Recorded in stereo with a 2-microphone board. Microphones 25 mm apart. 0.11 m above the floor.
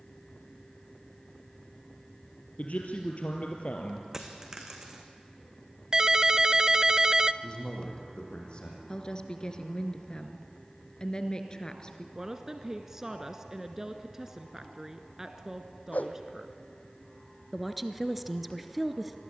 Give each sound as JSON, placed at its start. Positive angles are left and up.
{"t": 2.6, "sound": "a man speaking", "side_deg": 60, "distance_m": 2.5}
{"t": 4.1, "sound": "a dropped coin", "side_deg": -15, "distance_m": 2.5}
{"t": 5.9, "sound": "a ringtone", "side_deg": -25, "distance_m": 0.6}
{"t": 7.4, "sound": "a man speaking", "side_deg": 35, "distance_m": 6.0}
{"t": 8.9, "sound": "a woman speaking", "side_deg": 30, "distance_m": 1.8}
{"t": 12.2, "sound": "a woman speaking", "side_deg": -15, "distance_m": 1.2}
{"t": 15.9, "sound": "a whoosh", "side_deg": 75, "distance_m": 1.5}
{"t": 17.5, "sound": "a woman speaking", "side_deg": -5, "distance_m": 1.2}